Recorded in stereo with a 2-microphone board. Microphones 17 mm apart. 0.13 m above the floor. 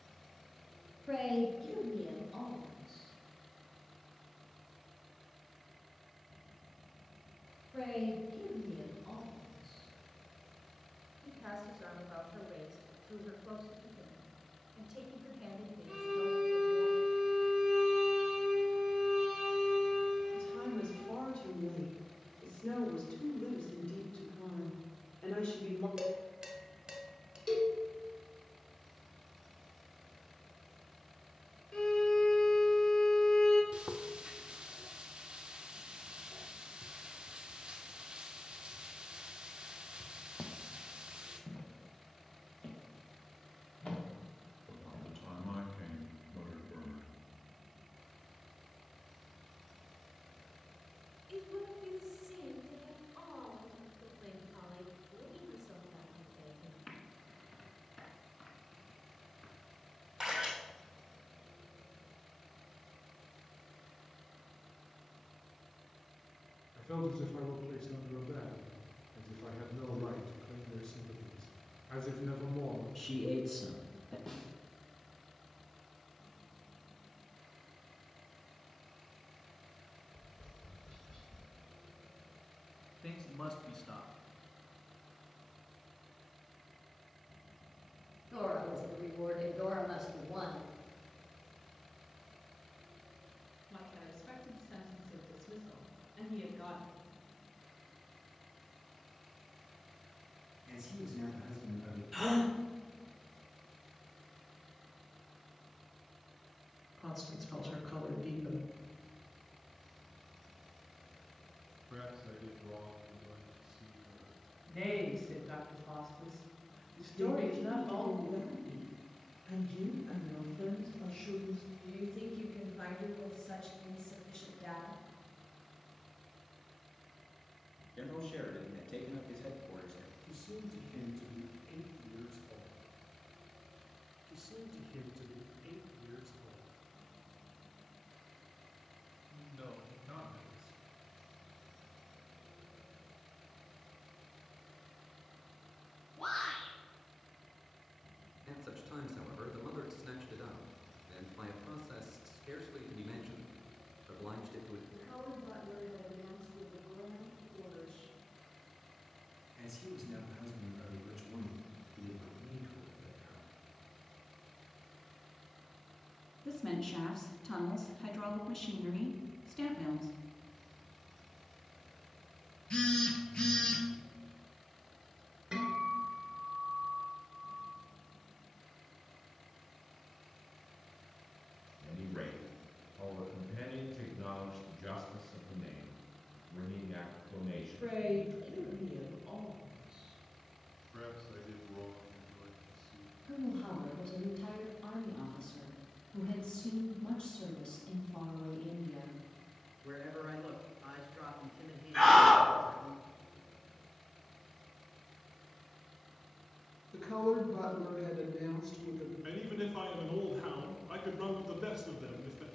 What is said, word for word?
Pray give me an alms. Pray give me an alms. He passed his arm about her waist, drew her closer to him, and taking her hand in his, held it warm. The time was far too late. The snow was too loose and deep to climb, and I should be lost. By the time I came, muttered Bernard. It wouldn't be the same thing at all, complained Polly, flinging herself back on the blanket. I felt as if I were placed under a ban, as if I had no right to claim their sympathies, as if nevermore. She ate some. Things must be stopped. Thora was the reward, and Dora must be won. Mike had expected the sentence of dismissal, and he had gotten it. As he was now the husband of the... Constance felt her color deepen. Perhaps I did wrong in going to see her. Nay, said Doctor Faustus. The story is not all calamity. And you and your friends are shouldn't. Do you think you can find her with such insufficient data? General Sheridan had taken up his headquarters at... She seemed to him to be eight years old. She seemed to him to be eight years old. No, not Max. Why? At such times, however, the mother snatched it up, and by a process scarcely to be mentioned, obliged it to... The colored butler had announced with a grand flourish. As he was now the husband of a rich woman, he did not need her for that power. This meant shafts, tunnels, hydraulic machinery, stamp mills. At any rate, our companions acknowledged the justice of the name, ringing acclamation. Pray give me an alms. Perhaps I did wrong in going to see her. Colonel Hubbard was a retired army officer who had seen much service in faraway India. Wherever I looked, eyes drop and timid hands towards their own. The colored butler had announced with a... And even if I am an old hound, I could run with the best of them if that...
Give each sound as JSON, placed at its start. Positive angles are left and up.
{"t": 1.1, "sound": "a man speaking", "side_deg": 5, "distance_m": 1.5}
{"t": 7.7, "sound": "a man speaking", "side_deg": 5, "distance_m": 1.8}
{"t": 11.2, "sound": "a woman speaking", "side_deg": -25, "distance_m": 1.3}
{"t": 15.9, "sound": "a violin", "side_deg": -5, "distance_m": 2.5}
{"t": 20.3, "sound": "a woman speaking", "side_deg": 70, "distance_m": 3.0}
{"t": 26.0, "sound": "dishes clattering", "side_deg": -40, "distance_m": 1.2}
{"t": 27.5, "sound": "a cowbell", "side_deg": 5, "distance_m": 1.7}
{"t": 31.7, "sound": "a violin", "side_deg": 60, "distance_m": 0.9}
{"t": 33.7, "sound": "frying", "side_deg": -65, "distance_m": 0.7}
{"t": 40.4, "sound": "footsteps", "side_deg": 70, "distance_m": 0.8}
{"t": 44.7, "sound": "a man speaking", "side_deg": 15, "distance_m": 1.6}
{"t": 51.3, "sound": "a woman speaking", "side_deg": -5, "distance_m": 1.2}
{"t": 56.9, "sound": "typing on a keyboard", "side_deg": 20, "distance_m": 1.0}
{"t": 60.2, "sound": "a camera shutter", "side_deg": -25, "distance_m": 3.0}
{"t": 66.8, "sound": "a man speaking", "side_deg": 40, "distance_m": 1.5}
{"t": 73.0, "sound": "a man speaking", "side_deg": 15, "distance_m": 1.1}
{"t": 74.3, "sound": "a snare drum", "side_deg": 20, "distance_m": 1.1}
{"t": 80.1, "sound": "tapping", "side_deg": 75, "distance_m": 2.0}
{"t": 83.0, "sound": "a man speaking", "side_deg": 30, "distance_m": 1.1}
{"t": 88.3, "sound": "a woman speaking", "side_deg": 0, "distance_m": 1.5}
{"t": 93.7, "sound": "a woman speaking", "side_deg": 30, "distance_m": 1.9}
{"t": 100.7, "sound": "a man speaking", "side_deg": 5, "distance_m": 1.8}
{"t": 102.1, "sound": "a gasp", "side_deg": -5, "distance_m": 1.3}
{"t": 107.0, "sound": "a woman speaking", "side_deg": 0, "distance_m": 1.5}
{"t": 111.9, "sound": "a man speaking", "side_deg": -30, "distance_m": 1.6}
{"t": 114.7, "sound": "a woman speaking", "side_deg": 10, "distance_m": 1.8}
{"t": 117.1, "sound": "a woman speaking", "side_deg": 50, "distance_m": 3.0}
{"t": 121.8, "sound": "a woman speaking", "side_deg": 40, "distance_m": 2.0}
{"t": 128.0, "sound": "a man speaking", "side_deg": 40, "distance_m": 1.6}
{"t": 130.2, "sound": "a man speaking", "side_deg": 15, "distance_m": 2.5}
{"t": 134.3, "sound": "a man speaking", "side_deg": -15, "distance_m": 1.1}
{"t": 139.3, "sound": "a man speaking", "side_deg": -35, "distance_m": 1.4}
{"t": 146.2, "sound": "a shout", "side_deg": 20, "distance_m": 1.9}
{"t": 148.5, "sound": "a man speaking", "side_deg": -25, "distance_m": 1.1}
{"t": 154.9, "sound": "a woman speaking", "side_deg": 45, "distance_m": 2.5}
{"t": 159.6, "sound": "a man speaking", "side_deg": 0, "distance_m": 1.7}
{"t": 166.4, "sound": "a woman speaking", "side_deg": 20, "distance_m": 1.1}
{"t": 172.7, "sound": "a phone buzzing", "side_deg": 55, "distance_m": 1.1}
{"t": 175.5, "sound": "a guitar", "side_deg": -30, "distance_m": 1.6}
{"t": 181.8, "sound": "a man speaking", "side_deg": 10, "distance_m": 2.0}
{"t": 187.8, "sound": "a man speaking", "side_deg": -25, "distance_m": 1.4}
{"t": 190.9, "sound": "a man speaking", "side_deg": 20, "distance_m": 1.1}
{"t": 193.2, "sound": "a woman speaking", "side_deg": 55, "distance_m": 2.5}
{"t": 199.8, "sound": "a man speaking", "side_deg": -25, "distance_m": 1.3}
{"t": 201.9, "sound": "a scream", "side_deg": 25, "distance_m": 2.0}
{"t": 206.9, "sound": "a woman speaking", "side_deg": 20, "distance_m": 1.8}
{"t": 209.2, "sound": "a man speaking", "side_deg": -15, "distance_m": 1.2}